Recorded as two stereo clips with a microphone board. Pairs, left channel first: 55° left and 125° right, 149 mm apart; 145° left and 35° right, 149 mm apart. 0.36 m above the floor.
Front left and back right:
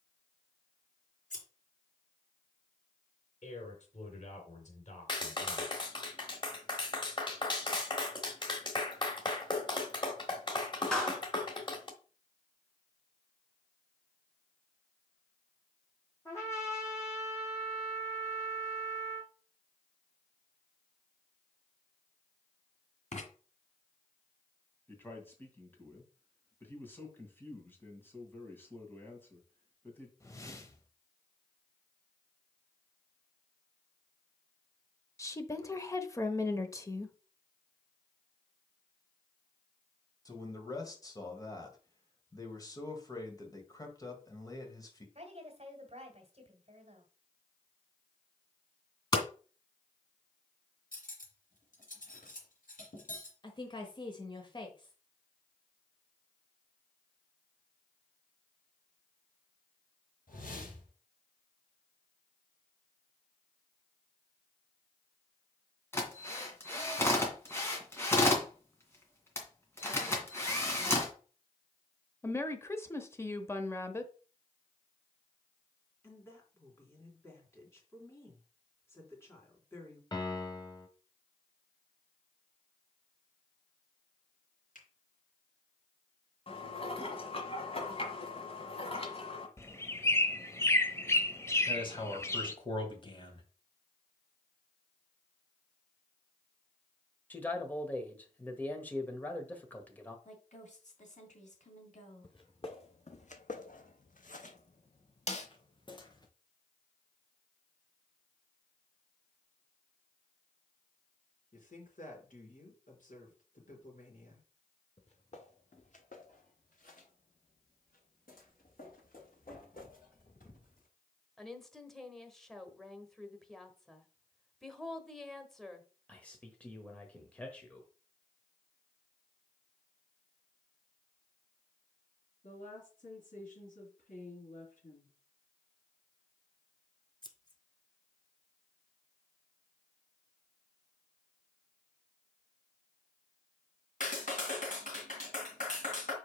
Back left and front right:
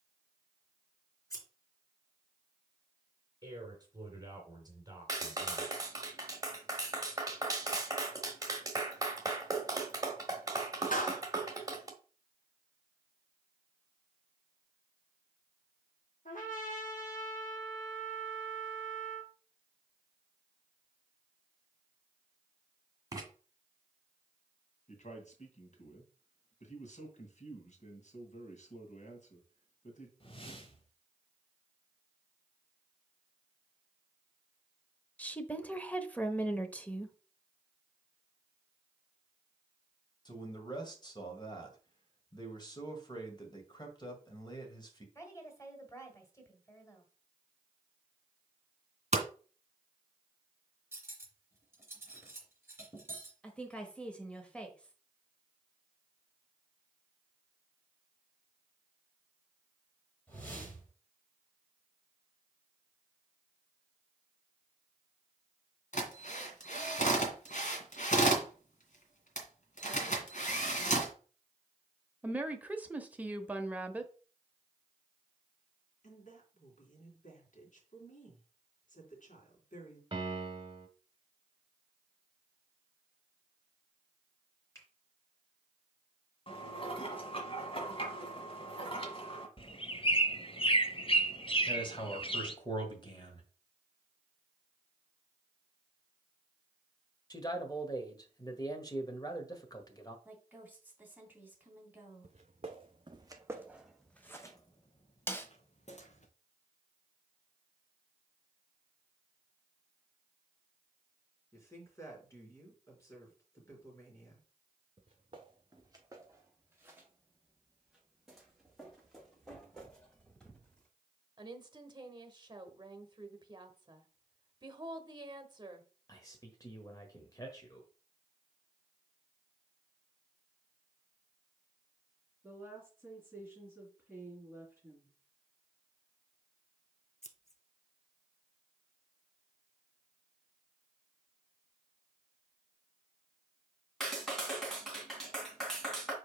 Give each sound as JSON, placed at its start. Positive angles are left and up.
{"t": 1.3, "sound": "scissors", "azimuth_deg": 80, "distance_m": 3.5}
{"t": 3.4, "sound": "a man speaking", "azimuth_deg": 25, "distance_m": 3.0}
{"t": 5.1, "sound": "a clap", "azimuth_deg": 15, "distance_m": 1.5}
{"t": 10.9, "sound": "a clap", "azimuth_deg": 140, "distance_m": 2.5}
{"t": 16.2, "sound": "a trumpet", "azimuth_deg": 125, "distance_m": 3.0}
{"t": 23.1, "sound": "writing", "azimuth_deg": 25, "distance_m": 1.9}
{"t": 24.9, "sound": "a man speaking", "azimuth_deg": 130, "distance_m": 2.0}
{"t": 30.2, "sound": "a whoosh", "azimuth_deg": 115, "distance_m": 1.2}
{"t": 35.2, "sound": "a woman speaking", "azimuth_deg": 80, "distance_m": 0.9}
{"t": 40.2, "sound": "a man speaking", "azimuth_deg": 105, "distance_m": 1.9}
{"t": 45.1, "sound": "a woman speaking", "azimuth_deg": -150, "distance_m": 2.0}
{"t": 49.1, "sound": "hammering", "azimuth_deg": -5, "distance_m": 1.8}
{"t": 50.9, "sound": "cutlery clinking", "azimuth_deg": 40, "distance_m": 3.0}
{"t": 53.4, "sound": "a woman speaking", "azimuth_deg": 70, "distance_m": 1.2}
{"t": 60.3, "sound": "a whoosh", "azimuth_deg": 70, "distance_m": 4.0}
{"t": 65.9, "sound": "a drill", "azimuth_deg": 130, "distance_m": 2.0}
{"t": 72.2, "sound": "a woman speaking", "azimuth_deg": 25, "distance_m": 0.9}
{"t": 76.0, "sound": "a woman speaking", "azimuth_deg": 125, "distance_m": 3.5}
{"t": 80.1, "sound": "a piano", "azimuth_deg": 5, "distance_m": 1.4}
{"t": 84.8, "sound": "a finger snap", "azimuth_deg": 75, "distance_m": 4.0}
{"t": 86.5, "sound": "dishes clattering", "azimuth_deg": 100, "distance_m": 1.5}
{"t": 89.6, "sound": "a bird", "azimuth_deg": 120, "distance_m": 0.8}
{"t": 91.7, "sound": "a man speaking", "azimuth_deg": 100, "distance_m": 2.5}
{"t": 97.3, "sound": "a man speaking", "azimuth_deg": 120, "distance_m": 1.3}
{"t": 100.2, "sound": "a woman speaking", "azimuth_deg": 40, "distance_m": 2.5}
{"t": 102.2, "sound": "footsteps", "azimuth_deg": 0, "distance_m": 1.4}
{"t": 105.3, "sound": "a snare drum", "azimuth_deg": 75, "distance_m": 1.1}
{"t": 111.5, "sound": "a woman speaking", "azimuth_deg": 75, "distance_m": 3.5}
{"t": 115.0, "sound": "footsteps", "azimuth_deg": 10, "distance_m": 1.7}
{"t": 121.4, "sound": "a woman speaking", "azimuth_deg": -30, "distance_m": 1.1}
{"t": 126.1, "sound": "a man speaking", "azimuth_deg": 125, "distance_m": 1.1}
{"t": 132.4, "sound": "a woman speaking", "azimuth_deg": 45, "distance_m": 3.0}
{"t": 137.2, "sound": "scissors", "azimuth_deg": 115, "distance_m": 0.8}
{"t": 144.0, "sound": "a clap", "azimuth_deg": 60, "distance_m": 3.0}